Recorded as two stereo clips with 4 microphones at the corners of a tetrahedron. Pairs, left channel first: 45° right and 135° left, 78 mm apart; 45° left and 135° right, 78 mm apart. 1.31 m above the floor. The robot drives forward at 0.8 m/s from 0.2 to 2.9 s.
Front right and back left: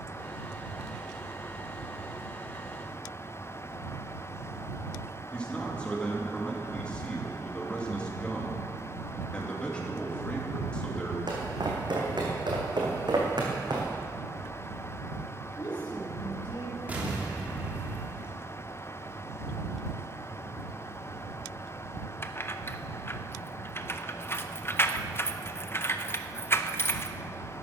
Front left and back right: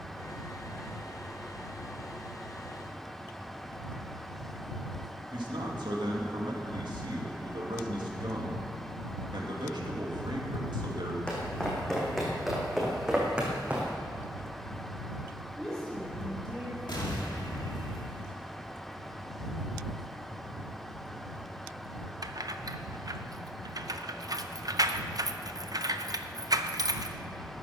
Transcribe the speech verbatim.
These knots are then hermetically sealed with a resinous gum, and the vegetable fragrance of their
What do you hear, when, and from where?
5.3 s a man speaking: 120° right, 2.5 m
11.3 s footsteps: 120° left, 3.5 m; by 14.0 s 155° left, 3.5 m
15.5 s a woman speaking: 35° right, 6 m
16.9 s an explosion: 65° left, 2.5 m
22.2 s keys jangling: 105° right, 0.6 m